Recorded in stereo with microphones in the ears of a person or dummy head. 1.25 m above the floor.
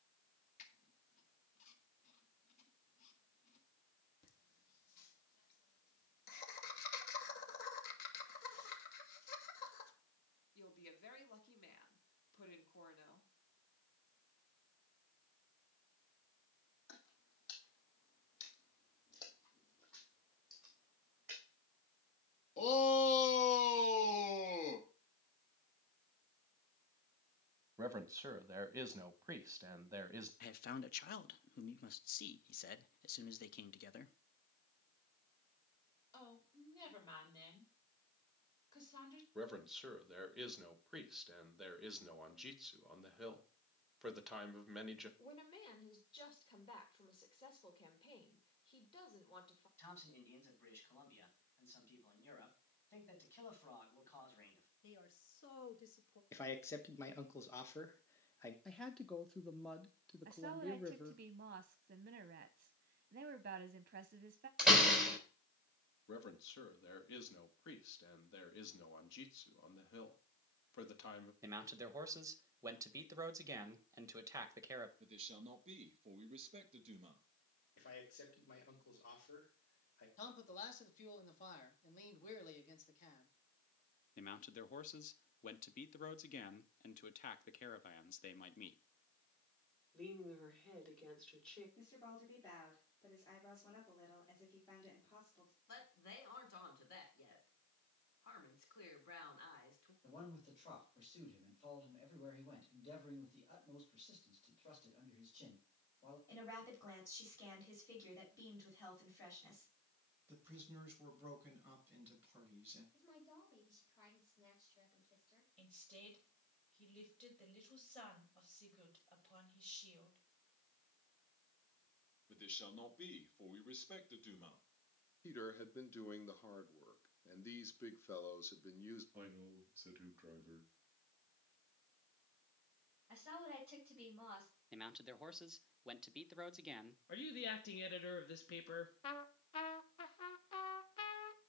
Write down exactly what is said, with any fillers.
You'll be a very lucky man, put in Coronel. Oh! Reverend sir, there is no priest, and there is... I have found a child, whom you must see, he said, as soon as they came together. Oh, never mind then. Cassandra... Reverend sir, there is no priest, and there is no Anjitsu on the hill, for the time of many... When a man has just come back from a successful campaign, he doesn't want to... Thompson Indians of British Columbia, and some people in Europe, think that to kill a frog will cause rain to... They are so disappointed. If I accepted my uncle's offer, I, I had to go through the mud to the I Columbia River. I saw what I took to be mosques and minarets, and they were about as impressive as... Reverend sir, there is no priest, and there is no Anjitsu on the hill, for the time of... They mounted their horses, went to beat the roads again, and to attack the Carib. But this shall not be, for we respect the Duma. If I accepted my uncle's offer, I... Tom put the last of the fuel in the fire, and leaned wearily against the cab. They mounted their horses, went to beat the roads again, and to attack the caravans they might meet. Leaning with her head against her cheek, Mister Balderby bowed, but his eyebrows went up a little, as if he found it impossible to... But they aren't on to that yet. Harmon's clear brown eyes... The one with the truck pursued him and followed him everywhere he went, endeavoring with the utmost persistence to thrust it under his chin, while... In a rapid glance she scanned his figure that beamed with health and freshness. The prisoners were broken up into parties and... It's my doll baby, she cried and snatched her up and kissed her. Instead, he lifted the little son of Sigurd upon his shield. But this shall not be, for we respect the Duma. Peter had been doing the hard work, and these big fellows had been used... I know, said Hoopdriver. I saw what I took to be moss. They mounted their horses, went to beat the roads again. Are you the acting editor of this paper?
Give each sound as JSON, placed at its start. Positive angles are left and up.
{"t": 0.6, "sound": "a squeak", "side_deg": 40, "distance_m": 1.9}
{"t": 4.2, "sound": "laughter", "side_deg": 50, "distance_m": 2.5}
{"t": 10.6, "sound": "a woman speaking", "side_deg": 55, "distance_m": 2.5}
{"t": 16.9, "sound": "footsteps", "side_deg": 70, "distance_m": 3.5}
{"t": 22.6, "sound": "a shout", "side_deg": 40, "distance_m": 1.6}
{"t": 27.8, "sound": "a man speaking", "side_deg": -15, "distance_m": 0.7}
{"t": 30.4, "sound": "a man speaking", "side_deg": 45, "distance_m": 0.6}
{"t": 36.1, "sound": "a woman speaking", "side_deg": 25, "distance_m": 5.0}
{"t": 39.4, "sound": "a man speaking", "side_deg": 0, "distance_m": 1.6}
{"t": 45.2, "sound": "a woman speaking", "side_deg": 30, "distance_m": 1.7}
{"t": 49.8, "sound": "a man speaking", "side_deg": 15, "distance_m": 7.0}
{"t": 54.8, "sound": "a woman speaking", "side_deg": 75, "distance_m": 1.9}
{"t": 56.3, "sound": "a man speaking", "side_deg": 15, "distance_m": 1.0}
{"t": 58.6, "sound": "a woman speaking", "side_deg": 5, "distance_m": 0.6}
{"t": 60.2, "sound": "a woman speaking", "side_deg": -45, "distance_m": 0.6}
{"t": 64.6, "sound": "a door slam", "side_deg": -5, "distance_m": 4.0}
{"t": 66.1, "sound": "a man speaking", "side_deg": 70, "distance_m": 1.8}
{"t": 71.4, "sound": "a man speaking", "side_deg": -20, "distance_m": 1.2}
{"t": 75.0, "sound": "a man speaking", "side_deg": -35, "distance_m": 1.6}
{"t": 77.8, "sound": "a man speaking", "side_deg": 70, "distance_m": 3.0}
{"t": 80.2, "sound": "a man speaking", "side_deg": 45, "distance_m": 2.5}
{"t": 84.2, "sound": "a man speaking", "side_deg": 40, "distance_m": 0.6}
{"t": 89.9, "sound": "a woman speaking", "side_deg": 5, "distance_m": 4.0}
{"t": 91.8, "sound": "a woman speaking", "side_deg": 20, "distance_m": 4.0}
{"t": 95.7, "sound": "a woman speaking", "side_deg": 70, "distance_m": 3.5}
{"t": 100.0, "sound": "a man speaking", "side_deg": 30, "distance_m": 4.5}
{"t": 106.3, "sound": "a woman speaking", "side_deg": 20, "distance_m": 5.5}
{"t": 110.3, "sound": "a man speaking", "side_deg": -15, "distance_m": 6.0}
{"t": 112.9, "sound": "a woman speaking", "side_deg": 25, "distance_m": 5.0}
{"t": 115.6, "sound": "a woman speaking", "side_deg": 5, "distance_m": 6.5}
{"t": 122.3, "sound": "a man speaking", "side_deg": 10, "distance_m": 1.7}
{"t": 125.2, "sound": "a man speaking", "side_deg": 15, "distance_m": 1.0}
{"t": 129.1, "sound": "a man speaking", "side_deg": -15, "distance_m": 2.0}
{"t": 133.1, "sound": "a woman speaking", "side_deg": -5, "distance_m": 6.5}
{"t": 134.7, "sound": "a man speaking", "side_deg": -5, "distance_m": 0.7}
{"t": 137.1, "sound": "a woman speaking", "side_deg": 55, "distance_m": 1.0}
{"t": 139.0, "sound": "a trumpet", "side_deg": 30, "distance_m": 0.7}